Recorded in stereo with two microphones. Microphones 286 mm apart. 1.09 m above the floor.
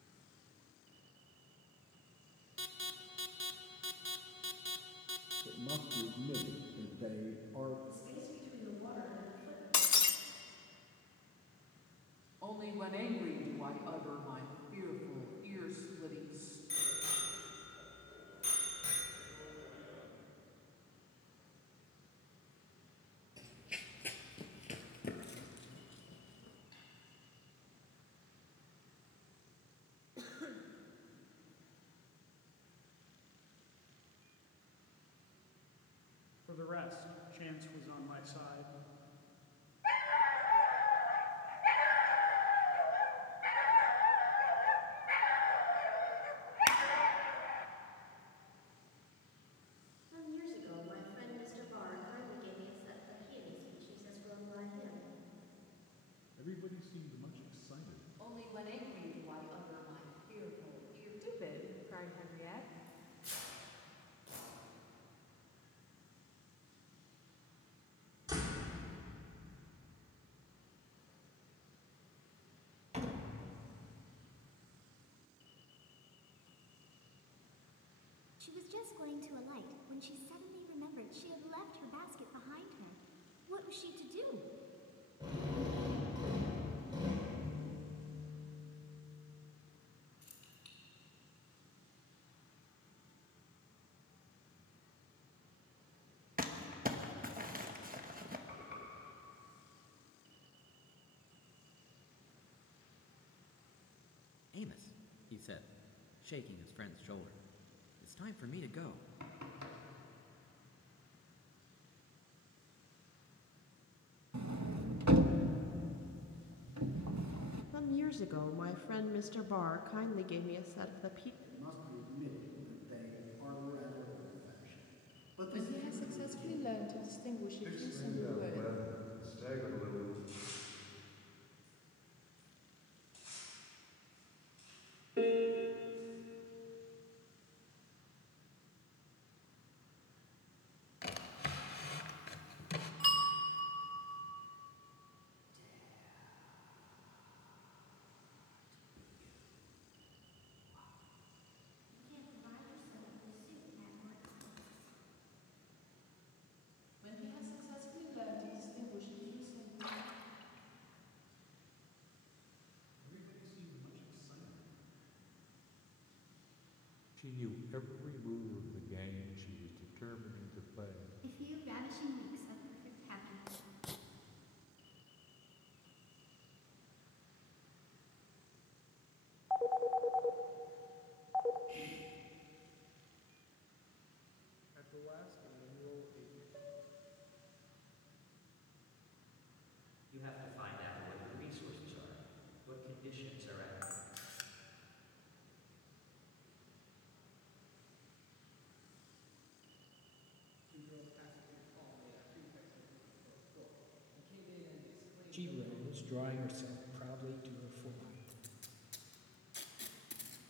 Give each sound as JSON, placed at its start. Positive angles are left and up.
{"t": 2.6, "sound": "an alarm", "side_deg": -45, "distance_m": 0.8}
{"t": 5.5, "sound": "a man speaking", "side_deg": -20, "distance_m": 1.0}
{"t": 7.9, "sound": "a woman speaking", "side_deg": -60, "distance_m": 6.0}
{"t": 9.7, "sound": "breaking glass", "side_deg": 75, "distance_m": 0.6}
{"t": 12.4, "sound": "a woman speaking", "side_deg": -10, "distance_m": 3.0}
{"t": 16.7, "sound": "a bicycle bell", "side_deg": -25, "distance_m": 3.0}
{"t": 23.4, "sound": "running footsteps", "side_deg": -15, "distance_m": 1.2}
{"t": 26.7, "sound": "a snare drum", "side_deg": 15, "distance_m": 4.0}
{"t": 30.2, "sound": "a cough", "side_deg": -10, "distance_m": 1.5}
{"t": 36.5, "sound": "a man speaking", "side_deg": 60, "distance_m": 1.4}
{"t": 39.8, "sound": "a dog barking", "side_deg": 30, "distance_m": 0.6}
{"t": 46.7, "sound": "crushing", "side_deg": -35, "distance_m": 1.1}
{"t": 50.1, "sound": "a woman speaking", "side_deg": -50, "distance_m": 3.5}
{"t": 56.4, "sound": "a man speaking", "side_deg": 55, "distance_m": 1.0}
{"t": 58.2, "sound": "a woman speaking", "side_deg": -25, "distance_m": 4.0}
{"t": 61.2, "sound": "a woman speaking", "side_deg": 10, "distance_m": 1.9}
{"t": 62.9, "sound": "tearing paper", "side_deg": -50, "distance_m": 4.5}
{"t": 68.3, "sound": "a door slam", "side_deg": -15, "distance_m": 2.5}
{"t": 72.9, "sound": "a door slam", "side_deg": -25, "distance_m": 1.3}
{"t": 78.4, "sound": "a woman speaking", "side_deg": -60, "distance_m": 0.9}
{"t": 85.2, "sound": "a drill", "side_deg": -15, "distance_m": 3.5}
{"t": 87.4, "sound": "a guitar", "side_deg": -35, "distance_m": 2.5}
{"t": 90.2, "sound": "keys jangling", "side_deg": 80, "distance_m": 3.0}
{"t": 96.4, "sound": "crumpling", "side_deg": -30, "distance_m": 1.0}
{"t": 98.5, "sound": "frying", "side_deg": -35, "distance_m": 5.5}
{"t": 104.5, "sound": "a man speaking", "side_deg": 45, "distance_m": 0.7}
{"t": 109.2, "sound": "knocking", "side_deg": -80, "distance_m": 1.8}
{"t": 114.3, "sound": "a sliding door", "side_deg": -75, "distance_m": 0.7}
{"t": 117.7, "sound": "a woman speaking", "side_deg": 85, "distance_m": 0.6}
{"t": 121.4, "sound": "a man speaking", "side_deg": -75, "distance_m": 2.5}
{"t": 125.5, "sound": "a woman speaking", "side_deg": 30, "distance_m": 1.4}
{"t": 127.6, "sound": "a man speaking", "side_deg": 5, "distance_m": 4.5}
{"t": 130.1, "sound": "tearing paper", "side_deg": 20, "distance_m": 6.5}
{"t": 135.2, "sound": "a piano", "side_deg": -35, "distance_m": 1.6}
{"t": 141.0, "sound": "a drawer", "side_deg": 35, "distance_m": 0.9}
{"t": 143.0, "sound": "a bell", "side_deg": -50, "distance_m": 1.2}
{"t": 145.5, "sound": "whispering", "side_deg": -80, "distance_m": 2.5}
{"t": 151.9, "sound": "a woman speaking", "side_deg": -80, "distance_m": 6.0}
{"t": 154.2, "sound": "writing", "side_deg": -60, "distance_m": 2.0}
{"t": 157.0, "sound": "a woman speaking", "side_deg": -65, "distance_m": 5.0}
{"t": 159.8, "sound": "a splash", "side_deg": 65, "distance_m": 1.5}
{"t": 163.0, "sound": "a man speaking", "side_deg": -80, "distance_m": 5.0}
{"t": 167.2, "sound": "a man speaking", "side_deg": 15, "distance_m": 1.1}
{"t": 171.2, "sound": "a woman speaking", "side_deg": -65, "distance_m": 2.0}
{"t": 173.5, "sound": "writing", "side_deg": 0, "distance_m": 0.7}
{"t": 179.5, "sound": "a phone ringing", "side_deg": -10, "distance_m": 0.9}
{"t": 181.7, "sound": "whispering", "side_deg": -55, "distance_m": 1.4}
{"t": 184.8, "sound": "a man speaking", "side_deg": 45, "distance_m": 1.4}
{"t": 186.5, "sound": "dishes clattering", "side_deg": -5, "distance_m": 2.5}
{"t": 190.1, "sound": "a man speaking", "side_deg": -70, "distance_m": 3.5}
{"t": 193.8, "sound": "a camera shutter", "side_deg": 50, "distance_m": 0.9}
{"t": 200.7, "sound": "a man speaking", "side_deg": -55, "distance_m": 2.0}
{"t": 205.3, "sound": "a man speaking", "side_deg": -25, "distance_m": 1.4}
{"t": 208.3, "sound": "tape being pulled", "side_deg": 40, "distance_m": 1.2}